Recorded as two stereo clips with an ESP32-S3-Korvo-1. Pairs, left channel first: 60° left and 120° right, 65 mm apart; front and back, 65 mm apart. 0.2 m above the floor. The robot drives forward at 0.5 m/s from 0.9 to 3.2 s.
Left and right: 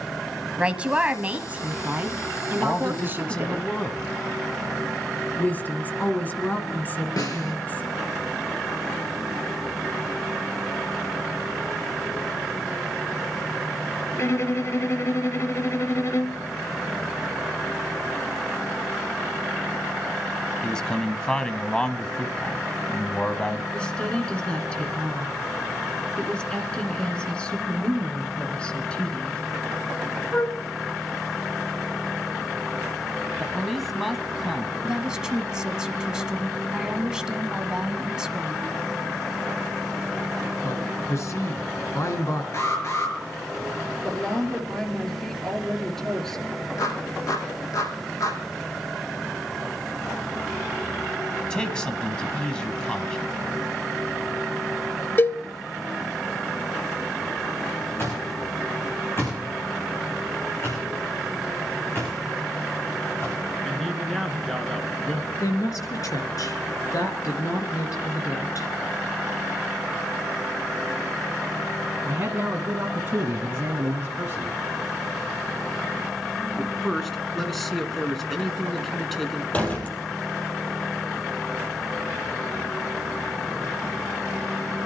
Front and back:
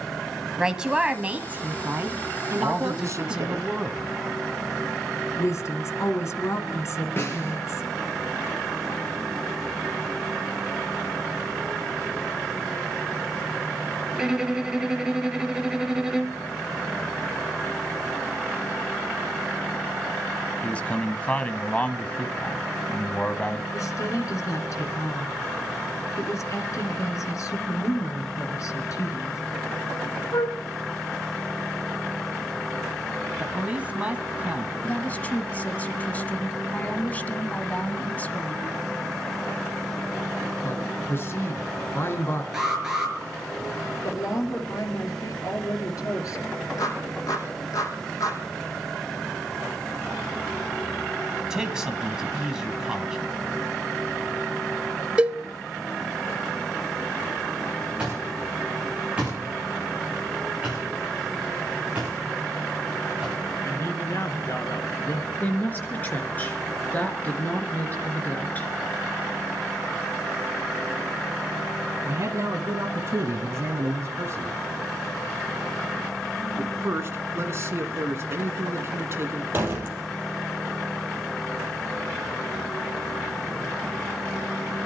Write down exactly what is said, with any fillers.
Right you are, mate, he replied. And all the distance in the world. Wisdom is always welcome, said the phoenix. He was coming plodding along the footpath and wore about it. The study does not take long. It was acting as a supernumerary for Saltidi. The police must come. That is truth, said Sir Tristram. I understand my value and sword. Proceed, by and by. But long would find my feet already toast. Take something to ease your conscience. They must retrench. That did not admit of a doubt. I had now a good opportunity of examining his person. But first, let us see if there is anything that can be taken.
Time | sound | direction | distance
0.6 | a woman speaking | 130° right | 1.1 m
2.6 | a man speaking | 90° left | 1.1 m
5.4 | a woman speaking | 5° left | 1.9 m
7.2 | a snare drum | 50° left | 4 m
14.2 | a violin | 100° left | 0.6 m
20.6 | a man speaking | 5° left | 1.0 m
23.7 | a woman speaking | 10° right | 2.5 m
30.3 | a flute | 5° left | 4 m
33.4 | a man speaking | 150° left | 1.2 m
34.8 | a woman speaking | 50° right | 1.2 m
40.6 | a man speaking | 40° left | 2.0 m
42.5 | an alarm | 100° left | 5 m
44.0 | a woman speaking | 25° right | 3 m
46.8 | a clap | 35° left | 6 m
51.5 | a man speaking | 115° left | 1.4 m
55.2 | a cowbell | 110° left | 0.6 m
58.0 | an alarm clock | 110° left | 9 m
63.6 | a man speaking | 25° right | 2.5 m
65.4 | a woman speaking | 60° left | 3 m
72.0 | a man speaking | 165° right | 1.7 m
76.6 | a man speaking | 145° left | 1.7 m
79.5 | a door slam | 125° left | 3.5 m